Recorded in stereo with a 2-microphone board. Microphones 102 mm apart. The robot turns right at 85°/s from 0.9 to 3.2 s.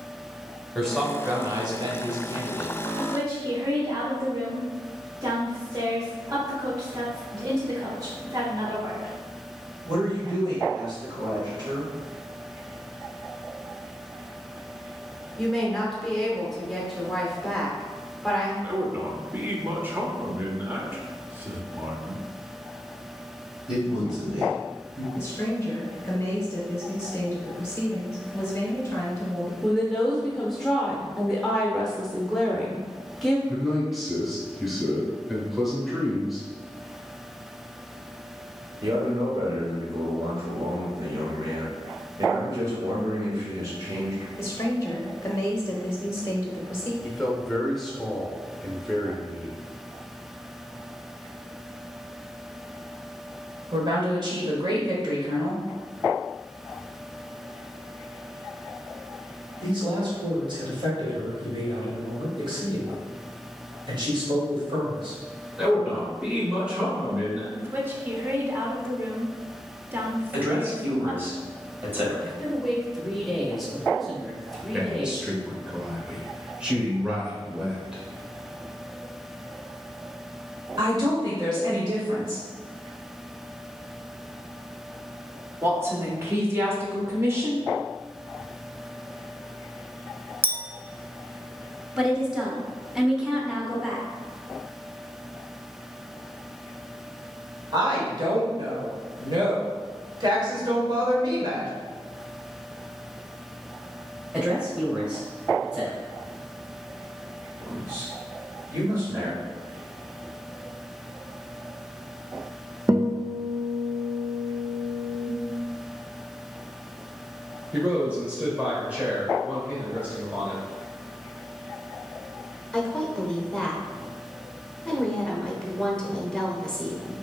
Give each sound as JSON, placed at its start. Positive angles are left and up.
{"t": 0.8, "sound": "a man speaking", "azimuth_deg": 175, "distance_m": 1.3}
{"t": 3.0, "sound": "a woman speaking", "side_deg": -30, "distance_m": 1.5}
{"t": 9.9, "sound": "a woman speaking", "side_deg": -50, "distance_m": 2.0}
{"t": 15.4, "sound": "a woman speaking", "side_deg": 5, "distance_m": 1.1}
{"t": 18.6, "sound": "a man speaking", "side_deg": -20, "distance_m": 0.8}
{"t": 23.7, "sound": "a man speaking", "side_deg": -5, "distance_m": 1.8}
{"t": 25.1, "sound": "a woman speaking", "side_deg": 20, "distance_m": 1.9}
{"t": 29.6, "sound": "a woman speaking", "side_deg": 0, "distance_m": 0.9}
{"t": 33.5, "sound": "a man speaking", "side_deg": 0, "distance_m": 1.5}
{"t": 38.8, "sound": "a man speaking", "side_deg": -35, "distance_m": 1.1}
{"t": 44.4, "sound": "a woman speaking", "side_deg": 25, "distance_m": 0.8}
{"t": 47.0, "sound": "a man speaking", "side_deg": 0, "distance_m": 0.9}
{"t": 53.7, "sound": "a woman speaking", "side_deg": -50, "distance_m": 1.4}
{"t": 59.6, "sound": "a man speaking", "side_deg": -50, "distance_m": 2.0}
{"t": 65.6, "sound": "a man speaking", "side_deg": -10, "distance_m": 1.9}
{"t": 67.5, "sound": "a woman speaking", "side_deg": -20, "distance_m": 0.8}
{"t": 70.3, "sound": "a woman speaking", "side_deg": -20, "distance_m": 2.0}
{"t": 72.2, "sound": "a man speaking", "side_deg": 0, "distance_m": 1.2}
{"t": 74.7, "sound": "a man speaking", "side_deg": -10, "distance_m": 1.9}
{"t": 80.8, "sound": "a woman speaking", "side_deg": -45, "distance_m": 1.3}
{"t": 85.6, "sound": "a woman speaking", "side_deg": -25, "distance_m": 1.2}
{"t": 90.4, "sound": "a clink", "side_deg": -20, "distance_m": 0.6}
{"t": 92.0, "sound": "a woman speaking", "side_deg": -5, "distance_m": 1.1}
{"t": 97.7, "sound": "a woman speaking", "side_deg": -45, "distance_m": 1.6}
{"t": 104.3, "sound": "a woman speaking", "side_deg": -10, "distance_m": 1.7}
{"t": 107.6, "sound": "a man speaking", "side_deg": -30, "distance_m": 1.4}
{"t": 112.9, "sound": "a guitar", "side_deg": -30, "distance_m": 0.5}
{"t": 117.7, "sound": "a man speaking", "side_deg": -15, "distance_m": 1.8}
{"t": 122.7, "sound": "a woman speaking", "side_deg": 10, "distance_m": 1.2}